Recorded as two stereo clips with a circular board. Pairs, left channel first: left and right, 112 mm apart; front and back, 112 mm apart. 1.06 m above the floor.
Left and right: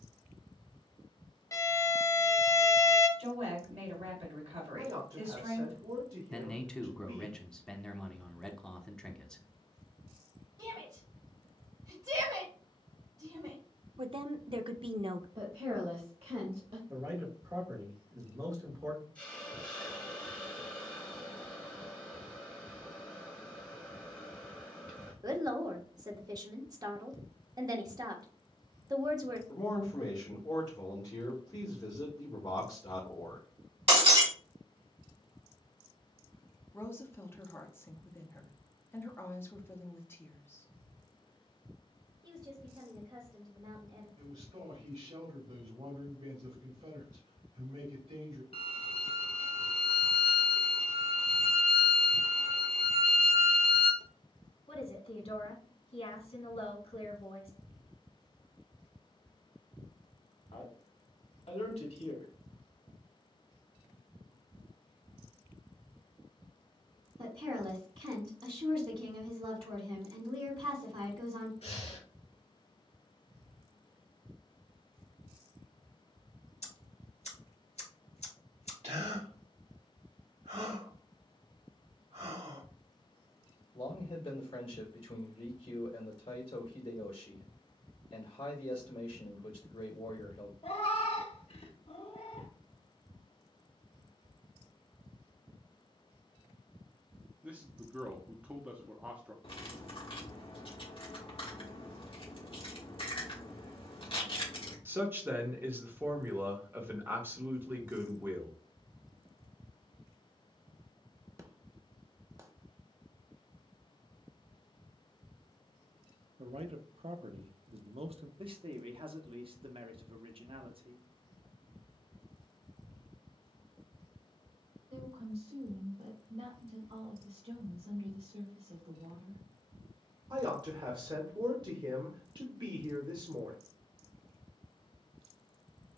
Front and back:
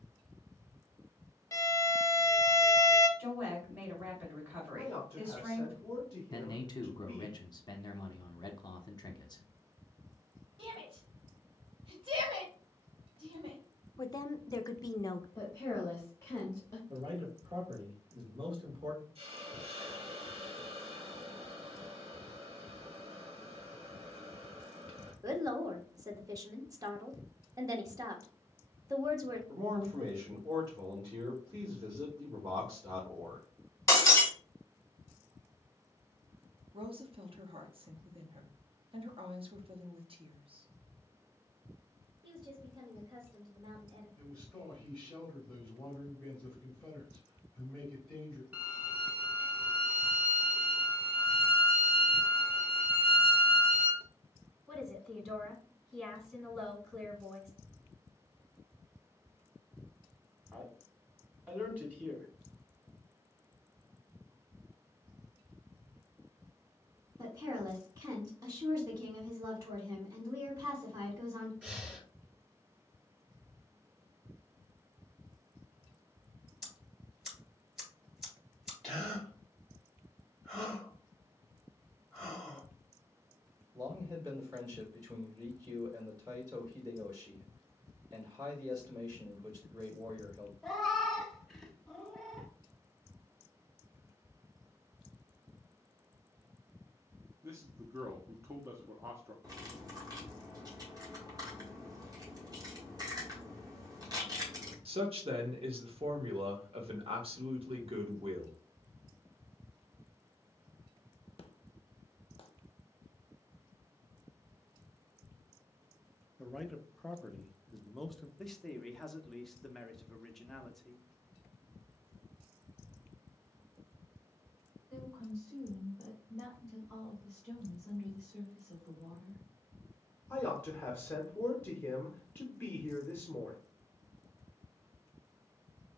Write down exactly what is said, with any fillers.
Doeg made a rapid recovery. I ought to His have strength... sent word to him. Then they too grow rich and spend their money on red cloth and trinkets. Damn it! Damn it! Damn it! With them, there could be no... But perilous, Kent. The right of property is the most important... Good Lord, said the fisherman, startled. And then he stopped. The words were... For more information or to volunteer, please visit LibriVox dot org. Rosa felt her heart sink within her, and her eyes were filling with tears. He was just becoming accustomed to the mountain air. It was thought he sheltered those wandering bands of Confederates who make it dangerous. What is it, Theodora? He asked in a low, clear voice. I, I learned it here. But Perilous, Kent, assures the king of his love toward him, and Lear, pacified, goes on... Long had been the friendship between Rikyū and the Taito Hideyoshi, and high the estimation in which the great warrior held. This is the girl who told us what Ostrog was. Such then is the formula of an absolutely good will. The right of property is the most... This theory has at least the merit of originality. They will consume, but not until all of the stones under the surface of the water. I ought to have sent word to him to be here this morning.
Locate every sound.
1.5 s a violin: 45° left, 0.5 m
3.2 s a woman speaking: 105° right, 3 m
4.8 s a man speaking: 60° right, 1.5 m
6.3 s a man speaking: 10° left, 0.8 m
10.6 s a shout: 140° right, 1.8 m
14.0 s a woman speaking: 55° right, 0.5 m
15.3 s a woman speaking: 60° right, 1.1 m
16.9 s a man speaking: 145° right, 1.3 m
19.1 s a hiss: 170° left, 1.5 m
25.2 s a woman speaking: 135° right, 1.0 m
29.5 s a man speaking: 140° left, 1.5 m
33.9 s breaking glass: 60° right, 2 m
36.7 s a woman speaking: 160° left, 0.9 m
42.2 s a woman speaking: 130° right, 1.8 m
44.2 s a man speaking: 80° right, 3 m
48.5 s a violin: 110° left, 0.9 m
54.7 s a woman speaking: 90° left, 1.5 m
60.5 s a man speaking: 105° left, 2 m
67.2 s a woman speaking: 120° right, 1.9 m
71.6 s breathing: 100° left, 2 m
76.6 s ticking: 100° left, 2.5 m
78.8 s a gasp: 85° right, 3 m
83.7 s a man speaking: 130° left, 2.5 m
90.6 s a cat meowing: 90° left, 0.8 m
97.4 s a man speaking: 155° right, 0.6 m
99.4 s cutlery clinking: 125° left, 1.4 m
104.8 s a man speaking: 160° right, 1.2 m
111.4 s an explosion: 25° right, 0.6 m
116.4 s a man speaking: 90° right, 0.6 m
118.4 s a man speaking: 85° right, 0.8 m
124.9 s a woman speaking: 90° right, 3 m
130.3 s a man speaking: 65° right, 1.0 m